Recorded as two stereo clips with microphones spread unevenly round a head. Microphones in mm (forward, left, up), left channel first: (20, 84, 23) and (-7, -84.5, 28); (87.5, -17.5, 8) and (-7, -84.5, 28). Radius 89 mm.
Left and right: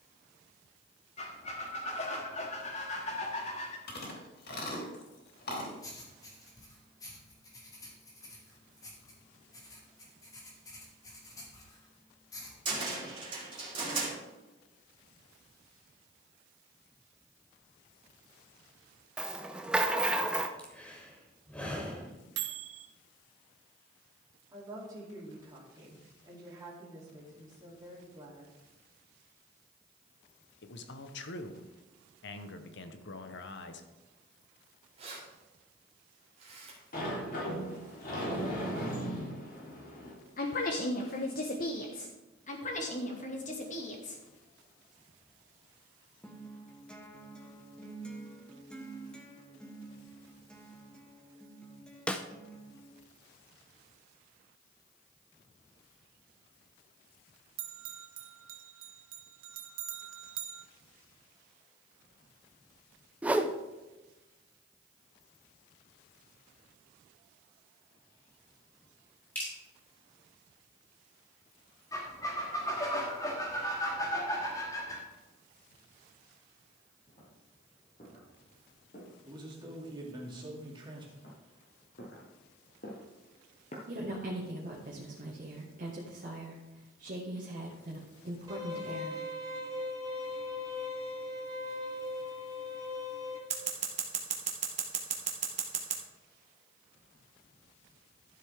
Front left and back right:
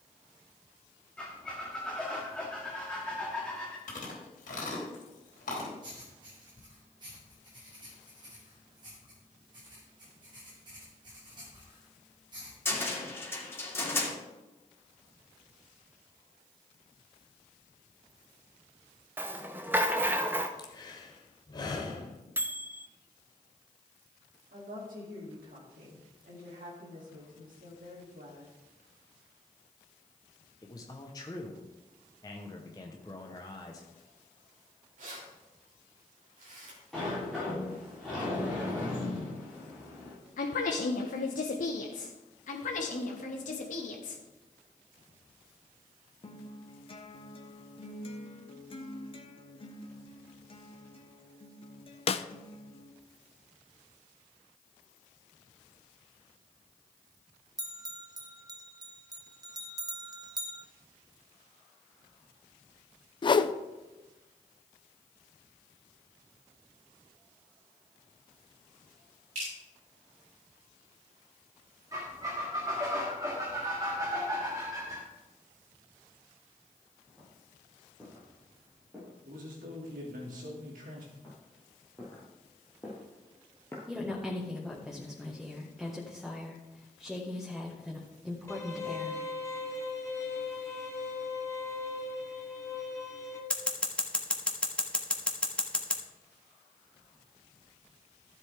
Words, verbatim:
I love to hear you talking, and your happiness makes me so very glad. It was all true. Anger began to grow in her eyes. I'm punishing him for his disobedience. I'm punishing him for his disobedience. It was as though he had been suddenly transformed. You don't know anything about business, my dear, answered the sire, shaking his head with an important air.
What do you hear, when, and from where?
1.2 s a squeak: 130° left, 1.3 m
3.9 s chewing: 50° left, 3.5 m
5.8 s writing: 155° left, 2 m
12.7 s a cupboard door: 35° right, 3 m
19.2 s a rattle: 175° right, 0.5 m
20.6 s breathing: straight ahead, 1.3 m
22.4 s a microwave: 75° right, 0.9 m
24.5 s a woman speaking: 170° right, 3 m
30.6 s a man speaking: 105° left, 1.1 m
35.0 s keys jangling: 155° right, 3 m
36.9 s a sliding door: 125° left, 3.5 m
40.4 s a woman speaking: 40° left, 0.9 m
42.5 s a woman speaking: 35° left, 2 m
46.2 s a guitar: 5° right, 1.5 m
52.1 s a snare drum: 5° right, 0.6 m
57.6 s a bell: 95° right, 0.9 m
63.2 s a whoosh: 20° right, 0.5 m
69.3 s dripping: 160° left, 5 m
71.9 s a squeak: 155° left, 1.5 m
77.1 s footsteps: 135° left, 5 m; by 79.1 s 125° left, 5.5 m
79.2 s a man speaking: 165° right, 2.5 m
81.2 s footsteps: 115° left, 5 m
83.9 s a woman speaking: 55° right, 1.8 m
88.5 s a violin: 35° right, 2.5 m
93.5 s scissors: 50° right, 1.6 m